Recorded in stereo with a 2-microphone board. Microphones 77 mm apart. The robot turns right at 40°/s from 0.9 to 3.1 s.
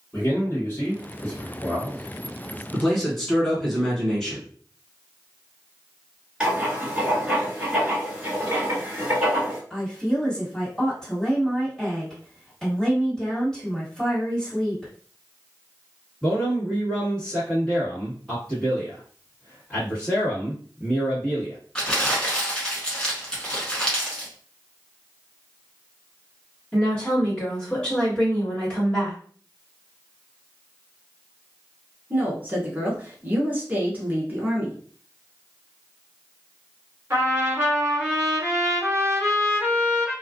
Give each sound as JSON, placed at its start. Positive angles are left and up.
{"t": 0.1, "sound": "a man speaking", "azimuth_deg": 120, "distance_m": 1.4}
{"t": 2.7, "sound": "a man speaking", "side_deg": 0, "distance_m": 1.5}
{"t": 6.4, "sound": "writing", "side_deg": -10, "distance_m": 1.8}
{"t": 9.7, "sound": "a woman speaking", "side_deg": 5, "distance_m": 1.9}
{"t": 16.2, "sound": "a man speaking", "side_deg": 10, "distance_m": 1.7}
{"t": 21.8, "sound": "crumpling", "side_deg": 10, "distance_m": 1.1}
{"t": 26.7, "sound": "a woman speaking", "side_deg": 15, "distance_m": 1.9}
{"t": 32.1, "sound": "a woman speaking", "side_deg": -20, "distance_m": 1.1}
{"t": 37.1, "sound": "a trumpet", "side_deg": -30, "distance_m": 1.4}